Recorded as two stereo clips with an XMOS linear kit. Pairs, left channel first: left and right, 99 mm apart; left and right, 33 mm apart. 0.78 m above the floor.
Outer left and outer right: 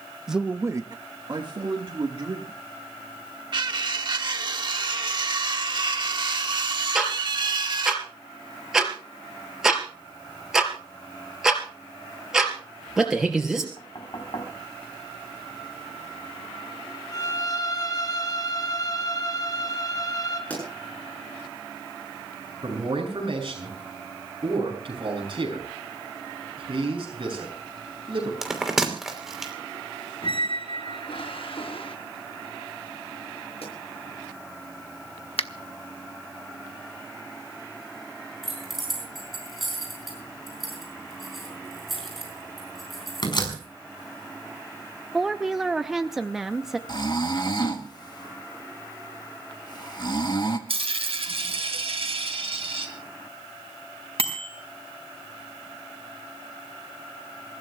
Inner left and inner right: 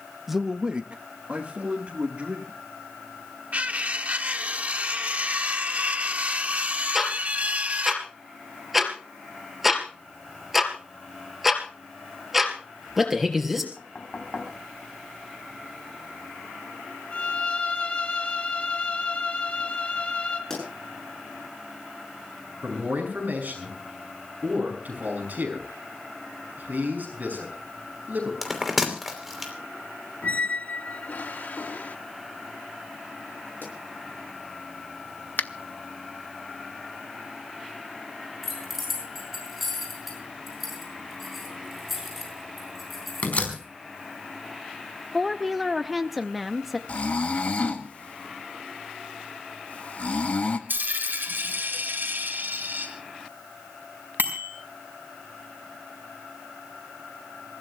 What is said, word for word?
Though awake, I fall into a dream. What the heck is this? For more information or to volunteer, please visit Liverpool. Four-wheeler or handsome, ma'am, said...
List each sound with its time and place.
0.3 s a man speaking: 5° right (ahead or behind), 0.8 m; by 2.5 s 50° right (ahead or behind), 2 m
3.5 s cutlery clinking: 50° right (ahead or behind), 1.2 m
7.0 s ticking: 5° right (ahead or behind), 3 m
13.8 s knocking: 60° left (ahead or behind), 4 m
17.1 s a violin: 40° left (ahead or behind), 2.5 m
20.5 s a pop: 15° left (ahead or behind), 8.5 m
22.6 s a man speaking: 55° right (ahead or behind), 6.5 m
28.4 s a bell: 5° right (ahead or behind), 3 m
30.2 s a squeak: 65° left (ahead or behind), 1.0 m
33.6 s a pop: 85° left, 6.5 m
35.4 s a finger snap: 75° left (ahead or behind), 0.7 m
38.4 s keys jangling: centre (ahead or behind), 6.5 m
43.2 s a door slam: 50° left (ahead or behind), 4.5 m
45.1 s a woman speaking: 5° right (ahead or behind), 0.6 m
46.9 s snoring: 45° left (ahead or behind), 1.3 m
50.7 s a dropped coin: 75° right (ahead or behind), 3 m
54.2 s a bicycle bell: 75° right (ahead or behind), 4.5 m